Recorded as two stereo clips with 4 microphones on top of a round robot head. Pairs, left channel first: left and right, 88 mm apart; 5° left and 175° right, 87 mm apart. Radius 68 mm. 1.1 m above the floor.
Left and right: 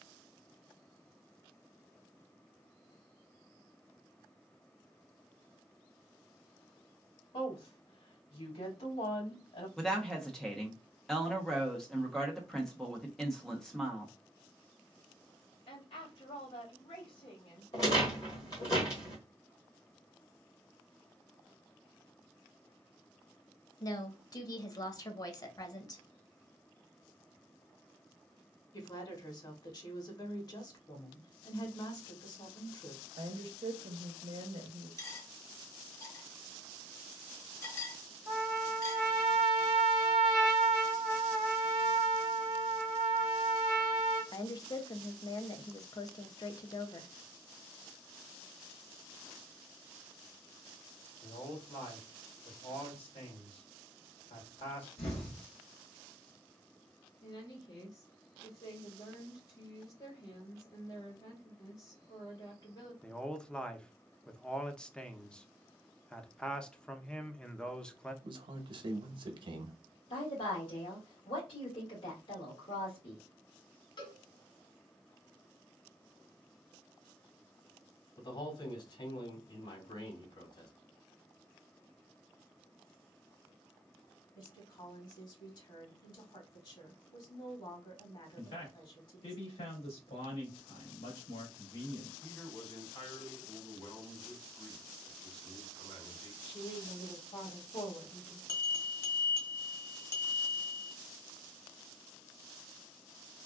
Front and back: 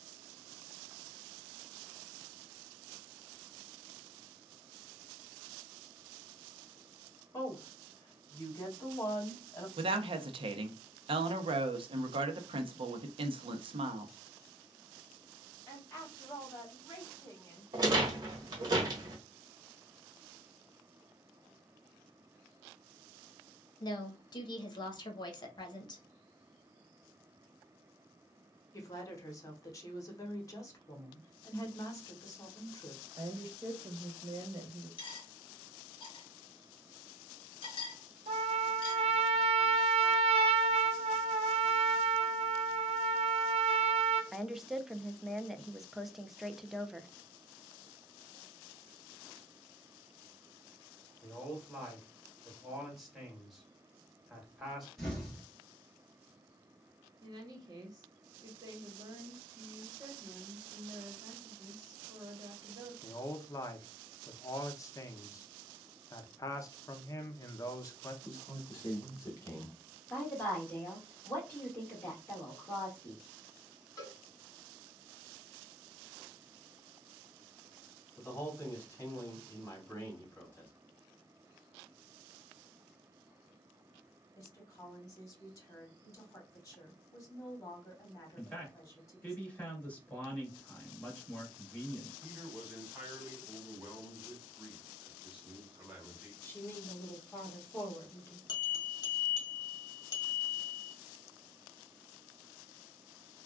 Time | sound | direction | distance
7.3 | a woman speaking | 70° left | 2.0 m
9.8 | a woman speaking | 175° left | 0.7 m
15.7 | a woman speaking | 70° left | 1.9 m
17.7 | a rattle | 150° left | 1.2 m
23.8 | a woman speaking | 45° left | 1.1 m
28.7 | a woman speaking | 55° left | 1.3 m
33.2 | a woman speaking | 115° right | 0.8 m
35.0 | cutlery clinking | 35° left | 1.0 m
38.3 | a trumpet | 175° right | 0.8 m
44.3 | a woman speaking | 100° left | 0.5 m
51.2 | a man speaking | 100° left | 2 m
55.0 | an explosion | 90° left | 2.0 m
57.2 | a woman speaking | 135° left | 1.3 m
63.0 | a man speaking | 15° left | 0.7 m
68.2 | a man speaking | 55° right | 1.0 m
70.1 | a woman speaking | 80° left | 1.9 m
74.0 | a cowbell | 60° left | 2 m
78.2 | a man speaking | 70° left | 2.5 m
84.3 | a woman speaking | 60° left | 1.8 m
88.4 | a man speaking | 80° left | 2 m
92.2 | a man speaking | 115° left | 1.8 m
96.4 | a woman speaking | 70° left | 1.9 m
98.5 | a bell | 40° left | 1.3 m